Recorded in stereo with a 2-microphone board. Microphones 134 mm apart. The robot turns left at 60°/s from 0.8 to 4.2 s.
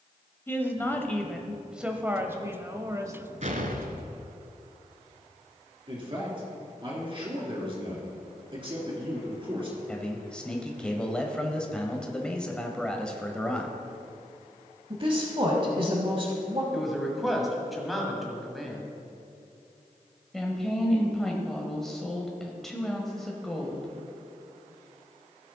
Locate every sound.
0.5 s a woman speaking: 15° left (ahead or behind), 0.9 m; by 3.3 s 20° right (ahead or behind), 0.9 m
3.4 s an explosion: 55° right, 0.8 m; by 4.5 s 105° right, 0.8 m
5.9 s a man speaking: 35° right (ahead or behind), 3 m
9.9 s a man speaking: 5° left (ahead or behind), 0.9 m
14.9 s a woman speaking: 40° right (ahead or behind), 1.2 m
16.7 s a man speaking: centre (ahead or behind), 1.9 m
20.3 s a woman speaking: centre (ahead or behind), 1.1 m